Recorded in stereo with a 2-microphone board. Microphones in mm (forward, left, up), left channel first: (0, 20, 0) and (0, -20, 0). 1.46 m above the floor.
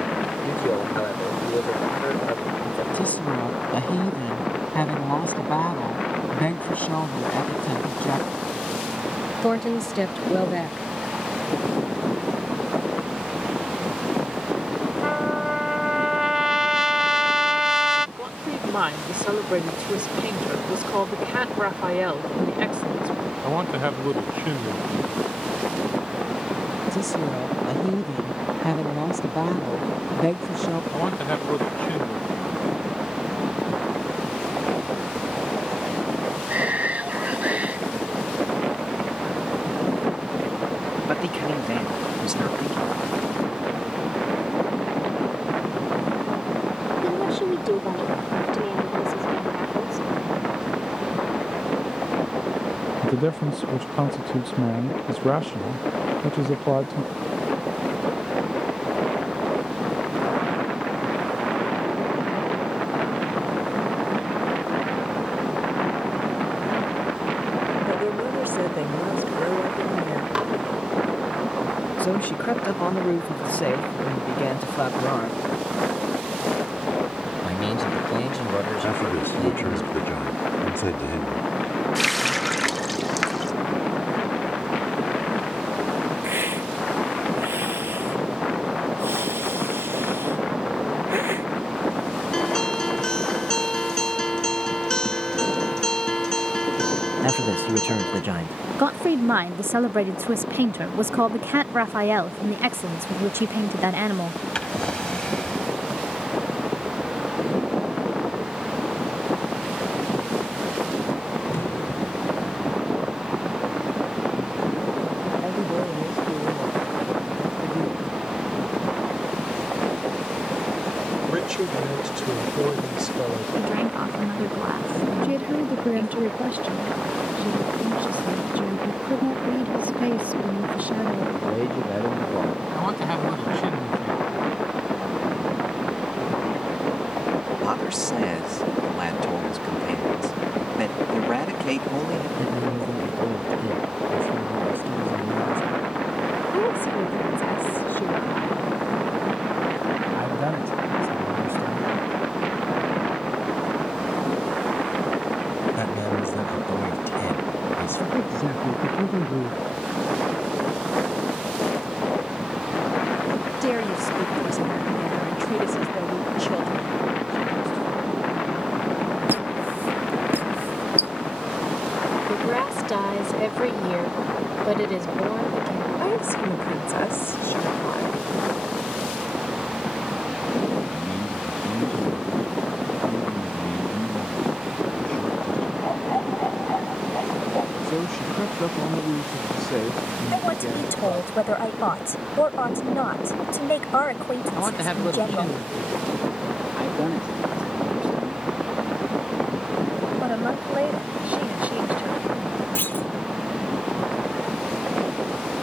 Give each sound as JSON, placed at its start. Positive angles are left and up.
{"t": 0.5, "sound": "a man speaking", "side_deg": 65}
{"t": 2.9, "sound": "a woman speaking", "side_deg": 40}
{"t": 9.4, "sound": "a woman speaking", "side_deg": 10}
{"t": 15.0, "sound": "a trumpet", "side_deg": -15}
{"t": 18.2, "sound": "a woman speaking", "side_deg": -30}
{"t": 23.4, "sound": "a man speaking", "side_deg": -45}
{"t": 26.9, "sound": "a woman speaking", "side_deg": 5}
{"t": 30.9, "sound": "a man speaking", "side_deg": 40}
{"t": 36.5, "sound": "a shout", "side_deg": -40}
{"t": 41.1, "sound": "a man speaking", "side_deg": -20}
{"t": 47.0, "sound": "a woman speaking", "side_deg": -10}
{"t": 53.0, "sound": "a man speaking", "side_deg": -10}
{"t": 67.9, "sound": "a woman speaking", "side_deg": -60}
{"t": 70.3, "sound": "dishes clattering", "side_deg": -25}
{"t": 72.0, "sound": "a man speaking", "side_deg": 40}
{"t": 77.4, "sound": "a man speaking", "side_deg": 10}
{"t": 78.8, "sound": "a man speaking", "side_deg": 75}
{"t": 82.0, "sound": "a running tap", "side_deg": 5}
{"t": 86.2, "sound": "a hiss", "side_deg": -75}
{"t": 92.3, "sound": "a guitar", "side_deg": 20}
{"t": 97.2, "sound": "a man speaking", "side_deg": -60}
{"t": 98.8, "sound": "a woman speaking", "side_deg": -75}
{"t": 104.5, "sound": "a drawer", "side_deg": 25}
{"t": 111.4, "sound": "a crack", "side_deg": 85}
{"t": 115.4, "sound": "a man speaking", "side_deg": -25}
{"t": 121.3, "sound": "a man speaking", "side_deg": -15}
{"t": 123.5, "sound": "a woman speaking", "side_deg": -55}
{"t": 125.2, "sound": "a woman speaking", "side_deg": -40}
{"t": 131.3, "sound": "a man speaking", "side_deg": 15}
{"t": 132.8, "sound": "a man speaking", "side_deg": -5}
{"t": 137.6, "sound": "a man speaking", "side_deg": -10}
{"t": 142.4, "sound": "a man speaking", "side_deg": -60}
{"t": 146.5, "sound": "a woman speaking", "side_deg": 60}
{"t": 150.1, "sound": "a man speaking", "side_deg": -85}
{"t": 155.8, "sound": "a man speaking", "side_deg": 80}
{"t": 158.1, "sound": "a man speaking", "side_deg": 20}
{"t": 163.3, "sound": "a woman speaking", "side_deg": -5}
{"t": 169.3, "sound": "a squeak", "side_deg": -55}
{"t": 172.2, "sound": "a woman speaking", "side_deg": -5}
{"t": 176.0, "sound": "a woman speaking", "side_deg": 85}
{"t": 180.9, "sound": "a man speaking", "side_deg": 35}
{"t": 185.8, "sound": "a dog barking", "side_deg": 45}
{"t": 187.8, "sound": "a man speaking", "side_deg": 15}
{"t": 190.3, "sound": "a woman speaking", "side_deg": 80}
{"t": 194.5, "sound": "a man speaking", "side_deg": 30}
{"t": 196.7, "sound": "a man speaking", "side_deg": -30}
{"t": 200.2, "sound": "a woman speaking", "side_deg": -35}
{"t": 202.8, "sound": "a clunk", "side_deg": 65}